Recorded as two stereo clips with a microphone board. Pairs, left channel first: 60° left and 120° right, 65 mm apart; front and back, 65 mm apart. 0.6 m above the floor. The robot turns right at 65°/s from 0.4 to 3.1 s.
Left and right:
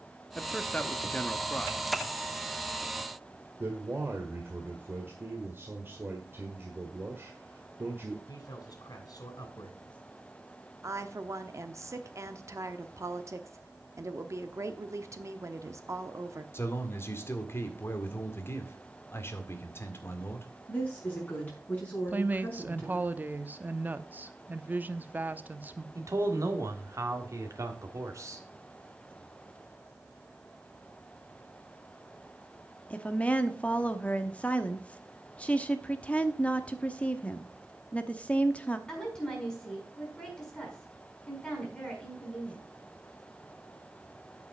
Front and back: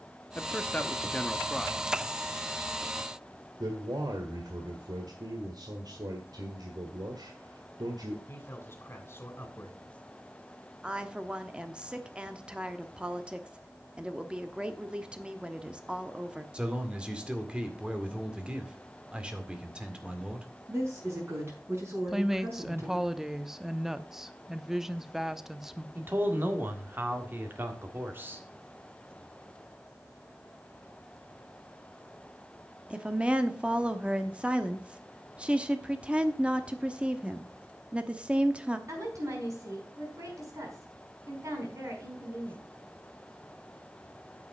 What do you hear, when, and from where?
0.3 s a man speaking: 5° right, 0.7 m; by 1.8 s 85° left, 0.7 m
3.6 s a man speaking: 175° right, 1.7 m
8.3 s a man speaking: 50° left, 3 m
10.8 s a woman speaking: 110° right, 1.0 m
16.5 s a man speaking: 105° left, 1.7 m
20.7 s a woman speaking: 125° left, 5.5 m
22.1 s a woman speaking: 105° right, 0.7 m
25.9 s a man speaking: 135° right, 1.8 m
32.9 s a woman speaking: 115° left, 1.0 m
38.9 s a woman speaking: 135° left, 5.5 m